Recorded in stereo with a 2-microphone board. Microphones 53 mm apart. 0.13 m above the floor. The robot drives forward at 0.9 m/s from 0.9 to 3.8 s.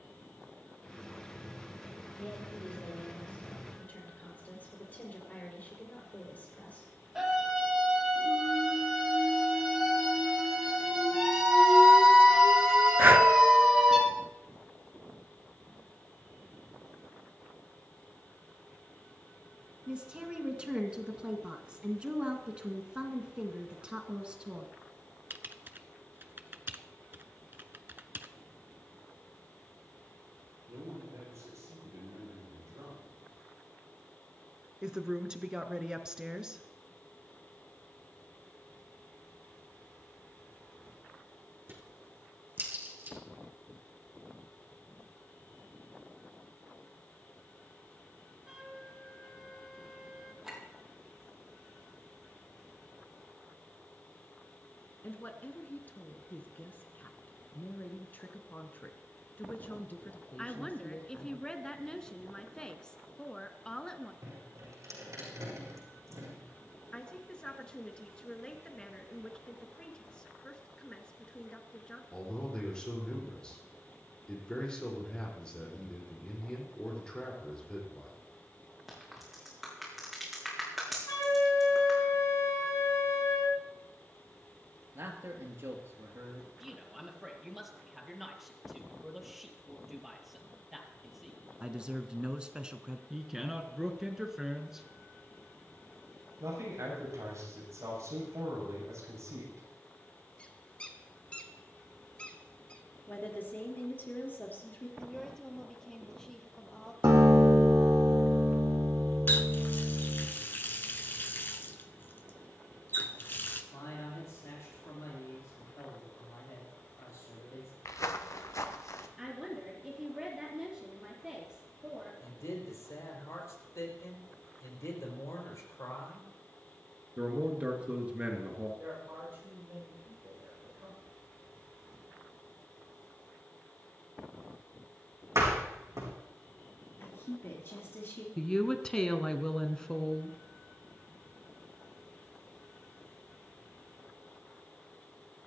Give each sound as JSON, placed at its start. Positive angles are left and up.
{"t": 2.2, "sound": "a woman speaking", "side_deg": 20, "distance_m": 6.0}
{"t": 7.2, "sound": "a scream", "side_deg": -15, "distance_m": 6.5}
{"t": 13.0, "sound": "breathing", "side_deg": -40, "distance_m": 1.2}
{"t": 19.9, "sound": "a woman speaking", "side_deg": -20, "distance_m": 1.7}
{"t": 25.3, "sound": "typing on a keyboard", "side_deg": -40, "distance_m": 0.7}
{"t": 30.7, "sound": "a man speaking", "side_deg": -70, "distance_m": 8.5}
{"t": 34.8, "sound": "a woman speaking", "side_deg": -15, "distance_m": 1.4}
{"t": 41.7, "sound": "a crack", "side_deg": -40, "distance_m": 3.0}
{"t": 48.5, "sound": "a flute", "side_deg": -10, "distance_m": 2.0}
{"t": 50.4, "sound": "a clink", "side_deg": -5, "distance_m": 4.0}
{"t": 55.0, "sound": "a woman speaking", "side_deg": 35, "distance_m": 1.5}
{"t": 60.4, "sound": "a woman speaking", "side_deg": 15, "distance_m": 1.1}
{"t": 64.2, "sound": "dripping", "side_deg": -70, "distance_m": 6.5}
{"t": 66.9, "sound": "a woman speaking", "side_deg": 20, "distance_m": 2.0}
{"t": 72.1, "sound": "a man speaking", "side_deg": 15, "distance_m": 5.5}
{"t": 78.9, "sound": "a crack", "side_deg": -5, "distance_m": 5.0}
{"t": 81.1, "sound": "a flute", "side_deg": 80, "distance_m": 7.5}
{"t": 85.0, "sound": "a man speaking", "side_deg": -55, "distance_m": 3.0}
{"t": 86.6, "sound": "a man speaking", "side_deg": 0, "distance_m": 3.0}
{"t": 91.6, "sound": "a man speaking", "side_deg": -20, "distance_m": 1.1}
{"t": 93.1, "sound": "a man speaking", "side_deg": -10, "distance_m": 1.7}
{"t": 96.4, "sound": "a man speaking", "side_deg": -65, "distance_m": 8.5}
{"t": 100.4, "sound": "a bird", "side_deg": 20, "distance_m": 1.1}
{"t": 103.1, "sound": "a woman speaking", "side_deg": 40, "distance_m": 3.5}
{"t": 105.0, "sound": "a woman speaking", "side_deg": 15, "distance_m": 2.5}
{"t": 107.0, "sound": "a guitar", "side_deg": -75, "distance_m": 2.5}
{"t": 109.3, "sound": "a running tap", "side_deg": 40, "distance_m": 1.0}
{"t": 113.7, "sound": "a man speaking", "side_deg": 65, "distance_m": 4.5}
{"t": 117.8, "sound": "footsteps", "side_deg": 70, "distance_m": 1.2}
{"t": 119.2, "sound": "a woman speaking", "side_deg": -10, "distance_m": 3.5}
{"t": 122.2, "sound": "a man speaking", "side_deg": 65, "distance_m": 5.0}
{"t": 127.2, "sound": "a man speaking", "side_deg": -25, "distance_m": 2.0}
{"t": 128.8, "sound": "a man speaking", "side_deg": -40, "distance_m": 9.0}
{"t": 135.3, "sound": "a door slam", "side_deg": -70, "distance_m": 5.0}
{"t": 137.0, "sound": "a woman speaking", "side_deg": 45, "distance_m": 3.5}
{"t": 138.4, "sound": "a woman speaking", "side_deg": 15, "distance_m": 1.1}